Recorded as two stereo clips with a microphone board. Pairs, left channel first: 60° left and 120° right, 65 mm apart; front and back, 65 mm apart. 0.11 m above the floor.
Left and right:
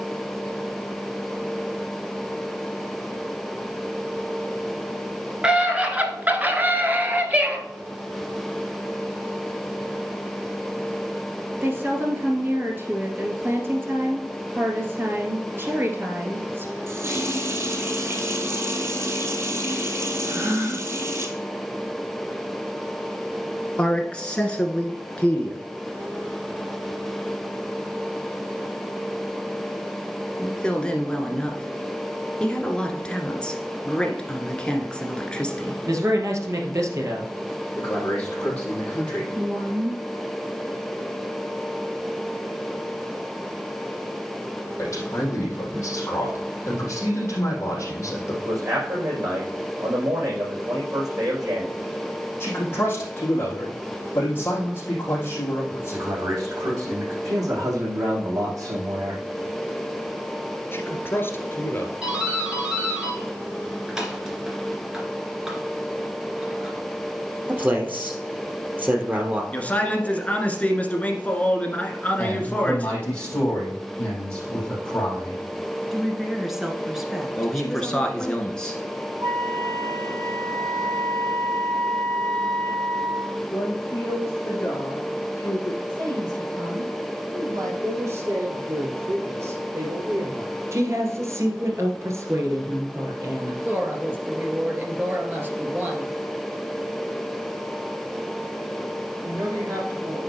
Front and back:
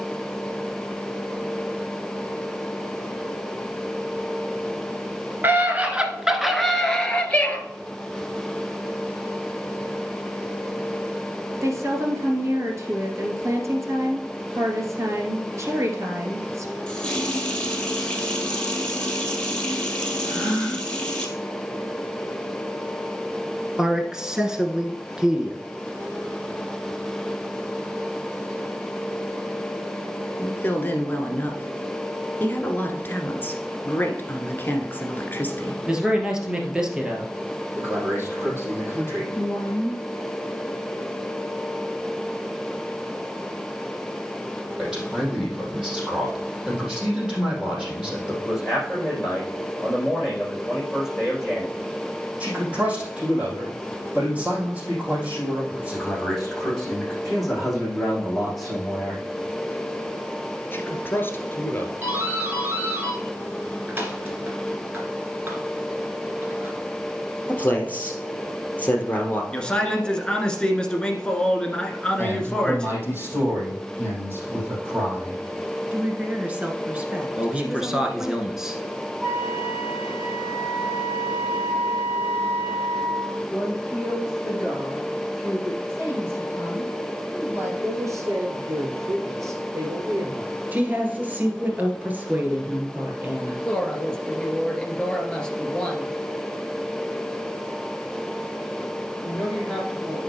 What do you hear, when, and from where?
5.4 s a scream: 175° left, 1.2 m; by 7.6 s 65° right, 1.7 m
11.6 s a woman speaking: 165° right, 2 m
16.9 s a running tap: 70° right, 1.8 m
20.3 s a gasp: 75° right, 2.5 m
23.8 s a man speaking: 110° left, 1.1 m
30.4 s a woman speaking: straight ahead, 1.5 m
35.9 s a man speaking: 105° right, 2.5 m
37.8 s a man speaking: 130° left, 4 m
39.4 s a woman speaking: 90° right, 3 m
44.8 s a man speaking: 100° left, 4 m
48.4 s a man speaking: 100° right, 6 m
52.4 s a man speaking: 110° left, 4 m
55.9 s a man speaking: 85° right, 5.5 m
57.2 s a man speaking: 90° right, 4.5 m
60.7 s a man speaking: 30° left, 1.5 m
62.0 s a doorbell: 160° left, 2 m
67.5 s a man speaking: 60° right, 2 m
69.5 s a man speaking: 50° left, 1.4 m
72.2 s a man speaking: 125° left, 5 m
75.9 s a woman speaking: 160° left, 1.6 m
77.4 s a man speaking: 110° left, 1.1 m
79.2 s a flute: 115° right, 1.9 m
83.5 s a woman speaking: 90° left, 2 m
85.9 s a woman speaking: 125° right, 3.5 m
87.8 s a man speaking: 155° right, 2.5 m
90.7 s a woman speaking: 130° right, 2.5 m
93.7 s a woman speaking: 70° right, 1.6 m
99.2 s a woman speaking: 85° right, 3.5 m